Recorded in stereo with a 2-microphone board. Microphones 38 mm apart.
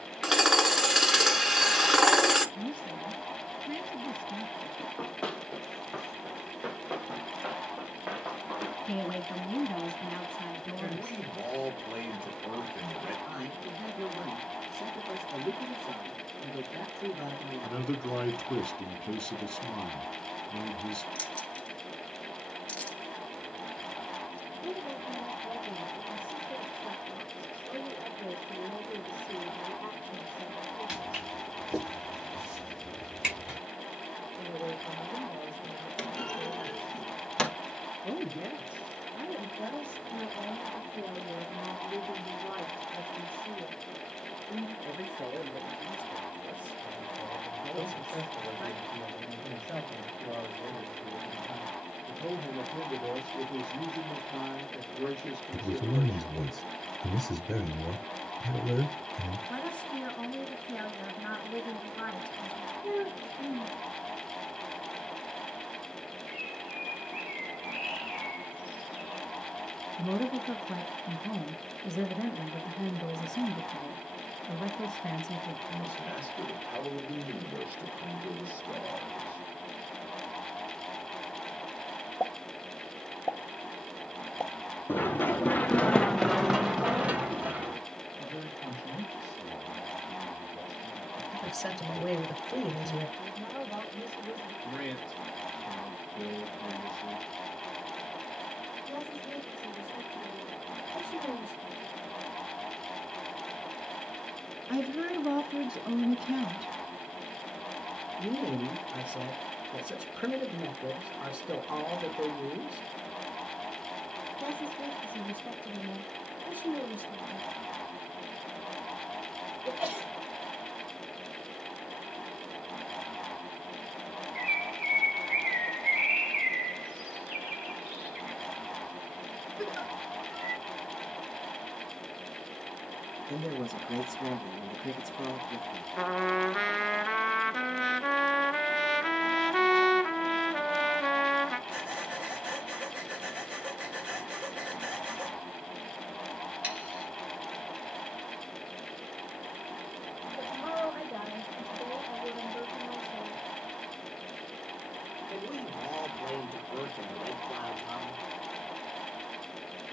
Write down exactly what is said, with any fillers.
Mesela Mercedes'in stay away from windows and outside doors. We've all played to earth and wet. I could have your money. Sacrifice a lucrative salary and go back to your balcony. Another dry twist in place of a smile made his... What about the more ordinary and simple platforms slowly upwards from the middle of the sea by the action of several forces? Stay away from windows and outside doors. Oh, yes. I am thus not only the failure of not living right as we see it. Indeed, every failure that leads hopeless, every failure involves... So successful as right. He would feel when he himself came a few hours later to see what he had done. The Kohen attended us with his usual kind and gracious consideration. It was a woman's voice, and Missus Barrymore had alert him. Let us fear only the failure of not living the right as we... There are two... The motive of her flight from home was evidently what the Hannibals assumed it to be, a reckless fancy for... I must master the power of the universe to conjure the stars. A very conscientious lad, the question. You could have sent him away with a flea in his ear. Now about Miss Elizabeth Grant, snarled Bill furiously. Glasses vacancy respectfully ordered. Personally respected. I've heard of Alfred's own account. You mean, I said, that such primitive methods are still all that they use? Glasses vacancy respectfully ordered. Personally respected. Then there was a great scrambling, and the crickets frolicked with them. But tomorrow I die, and today I would unburden my soul. Can we all blame to earth and the Red Cloud, Tom?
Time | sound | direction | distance
0.2 | hammering | 10° right (ahead or behind) | 1.1 m
2.6 | a woman speaking | 35° right (ahead or behind) | 1.4 m
4.8 | running footsteps | 35° left (ahead or behind) | 1.4 m
8.9 | a woman speaking | 25° left (ahead or behind) | 1.2 m
10.8 | a man speaking | 25° right (ahead or behind) | 3 m
13.2 | a man speaking | 15° right (ahead or behind) | 6 m
17.6 | a man speaking | 20° left (ahead or behind) | 1.2 m
21.1 | keys jangling | 30° left (ahead or behind) | 1.4 m
24.5 | a woman speaking | 30° right (ahead or behind) | 3 m
30.9 | footsteps | 15° right (ahead or behind) | 4.5 m
34.4 | a woman speaking | 35° right (ahead or behind) | 5 m
36.0 | a clunk | 15° left (ahead or behind) | 1.3 m
38.0 | a woman speaking | 25° right (ahead or behind) | 2.0 m
39.6 | a woman speaking | 45° right (ahead or behind) | 5 m
44.8 | a man speaking | 35° right (ahead or behind) | 6 m
47.8 | a man speaking | 10° right (ahead or behind) | 5 m
52.1 | a man speaking | 25° right (ahead or behind) | 5 m
55.5 | a man speaking | centre (ahead or behind) | 1.2 m
59.5 | a woman speaking | 30° left (ahead or behind) | 1.7 m
62.8 | a child speaking | centre (ahead or behind) | 2 m
66.3 | a bird | 25° right (ahead or behind) | 3 m
70.0 | a woman speaking | 15° left (ahead or behind) | 1.7 m
75.7 | a man speaking | 35° right (ahead or behind) | 3.5 m
82.2 | a pop | 35° left (ahead or behind) | 0.9 m
84.9 | running footsteps | 65° left (ahead or behind) | 1.5 m
88.2 | a man speaking | centre (ahead or behind) | 4.5 m
91.3 | a woman speaking | centre (ahead or behind) | 1.3 m
93.2 | a woman speaking | 30° right (ahead or behind) | 5.5 m
94.6 | a man speaking | 10° left (ahead or behind) | 2 m
98.9 | a woman speaking | 35° right (ahead or behind) | 5 m
104.7 | a woman speaking | 20° right (ahead or behind) | 1.1 m
108.2 | a man speaking | 25° right (ahead or behind) | 1.4 m
114.4 | a woman speaking | 45° right (ahead or behind) | 3 m
119.7 | a sneeze | 25° right (ahead or behind) | 4.5 m
124.3 | a bird | 30° right (ahead or behind) | 6.5 m
129.6 | a giggle | 20° left (ahead or behind) | 1.6 m
133.3 | a man speaking | centre (ahead or behind) | 1.5 m
136.0 | a trumpet | 5° left (ahead or behind) | 0.7 m
141.7 | breathing | 30° right (ahead or behind) | 8 m
146.6 | sawing | 35° right (ahead or behind) | 3 m
150.4 | a woman speaking | 25° right (ahead or behind) | 6.5 m
155.3 | a man speaking | 30° left (ahead or behind) | 3 m